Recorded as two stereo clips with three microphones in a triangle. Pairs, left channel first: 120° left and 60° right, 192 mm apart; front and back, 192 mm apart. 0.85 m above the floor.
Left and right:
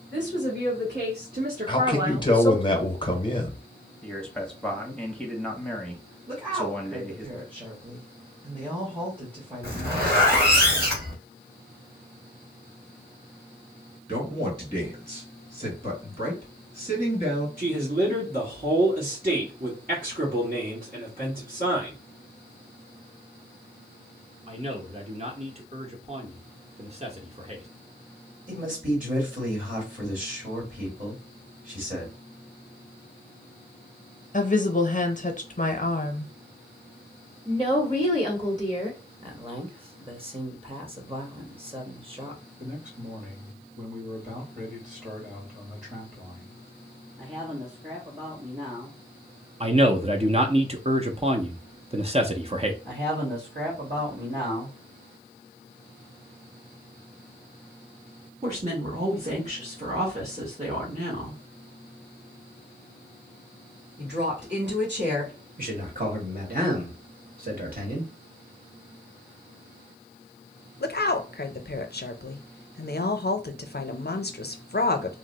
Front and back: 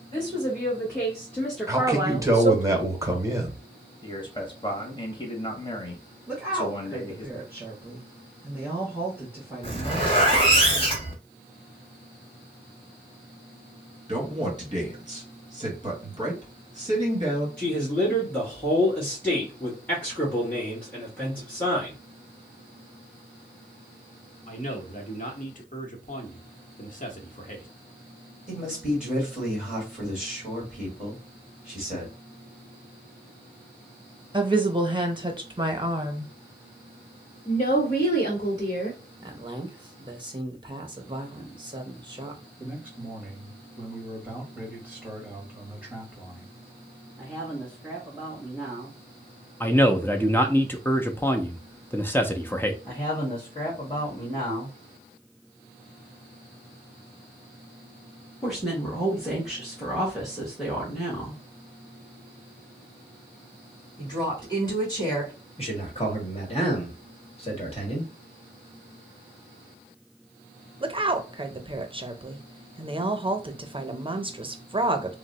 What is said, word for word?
This was a view of the case to Mister Carlisle. How can you tell so when that will come in? Years passed by, and he did not marry. Look out! So one day his parrot sharply, and they all halted to fight him. Don't want to dance, said Button-Bright, sitting down. She has littered the whole estate with execrable names and offensive sign. I know that I do not need to urge upon you the necessity for haste. It must be dreadfully hot for the shore people, she said. A visible hand touched my arm. No, really, Uncle dear. At length, there seemed to pass a violent, sudden shock. The next morning, when we were about ready to start out on the trap line. I haven't a scrap about me now. I know that I do not need to urge upon you the necessity for haste. I haven't a scrap about me now. Horsemen were always anxious for office as they are now. He dropped into a chair. You should not call her Madame, said D'Artagnan. Look out! Cried the parrot sharply, and they all halted to find a monstrous frog of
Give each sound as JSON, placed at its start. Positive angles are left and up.
{"t": 0.1, "sound": "a woman speaking", "azimuth_deg": -70, "distance_m": 2.0}
{"t": 1.7, "sound": "a man speaking", "azimuth_deg": 135, "distance_m": 0.8}
{"t": 4.0, "sound": "a man speaking", "azimuth_deg": 40, "distance_m": 0.9}
{"t": 6.3, "sound": "a woman speaking", "azimuth_deg": -105, "distance_m": 1.2}
{"t": 9.6, "sound": "a zipper", "azimuth_deg": -55, "distance_m": 1.6}
{"t": 14.1, "sound": "a man speaking", "azimuth_deg": -115, "distance_m": 1.8}
{"t": 17.6, "sound": "a man speaking", "azimuth_deg": -80, "distance_m": 1.5}
{"t": 24.5, "sound": "a man speaking", "azimuth_deg": -20, "distance_m": 0.9}
{"t": 28.5, "sound": "a man speaking", "azimuth_deg": -95, "distance_m": 1.8}
{"t": 34.3, "sound": "a woman speaking", "azimuth_deg": 130, "distance_m": 0.7}
{"t": 37.5, "sound": "a woman speaking", "azimuth_deg": -10, "distance_m": 1.1}
{"t": 39.2, "sound": "a man speaking", "azimuth_deg": -115, "distance_m": 0.9}
{"t": 42.6, "sound": "a man speaking", "azimuth_deg": -100, "distance_m": 1.6}
{"t": 47.2, "sound": "a man speaking", "azimuth_deg": -105, "distance_m": 1.3}
{"t": 49.6, "sound": "a man speaking", "azimuth_deg": -70, "distance_m": 0.5}
{"t": 52.9, "sound": "a man speaking", "azimuth_deg": -60, "distance_m": 1.4}
{"t": 58.4, "sound": "a woman speaking", "azimuth_deg": -90, "distance_m": 1.2}
{"t": 64.0, "sound": "a woman speaking", "azimuth_deg": -70, "distance_m": 1.6}
{"t": 65.6, "sound": "a man speaking", "azimuth_deg": -50, "distance_m": 1.3}
{"t": 70.8, "sound": "a woman speaking", "azimuth_deg": 125, "distance_m": 0.6}